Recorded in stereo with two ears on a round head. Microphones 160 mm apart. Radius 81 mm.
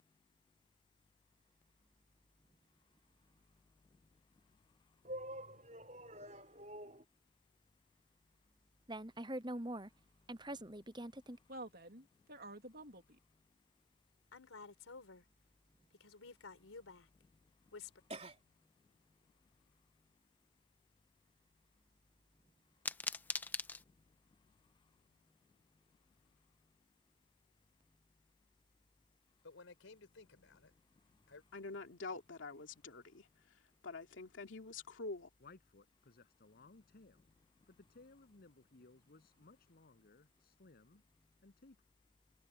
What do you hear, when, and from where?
5.0 s a shout: 40° right (ahead or behind)
8.9 s a woman speaking: 25° right (ahead or behind)
11.5 s a woman speaking: 60° right (ahead or behind)
14.3 s a woman speaking: 85° left
18.1 s a cough: 35° right (ahead or behind)
22.9 s a pop: 10° left (ahead or behind)
29.4 s a man speaking: 85° left
31.5 s a woman speaking: 70° left (ahead or behind)
35.4 s a man speaking: 60° left (ahead or behind)